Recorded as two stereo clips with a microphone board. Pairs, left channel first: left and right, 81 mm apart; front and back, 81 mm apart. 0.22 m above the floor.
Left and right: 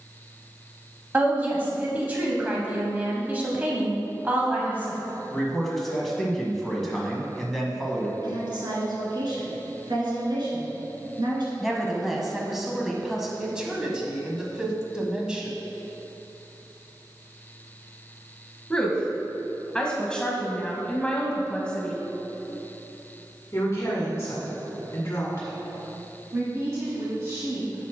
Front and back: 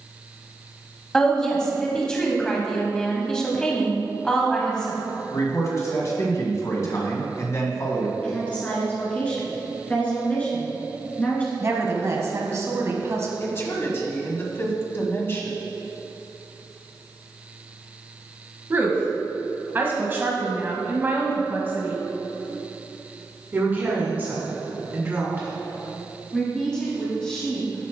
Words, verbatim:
"Oh, yes, if it be true," cried the young man, "he shall pay me all I have suffered." The reporter sat thinking for a time and then followed up. "You have decided his location. That is your mission. Matters, nevertheless, that we're sorely puzzled. Eternity in the fifth dimension." Ruth. I spoke sharply now, in my own perplexity. They were carrying something and dropped it. Repeated with sheep.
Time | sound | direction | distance
1.1 | a woman speaking | 65° right | 1.2 m
5.3 | a man speaking | 5° left | 1.5 m
8.2 | a woman speaking | 70° right | 2 m
11.6 | a woman speaking | 175° right | 1.2 m
13.4 | a woman speaking | 20° right | 1.3 m
18.7 | a woman speaking | 155° left | 1.1 m
23.5 | a woman speaking | 130° left | 1.6 m
26.3 | a woman speaking | 70° right | 1.4 m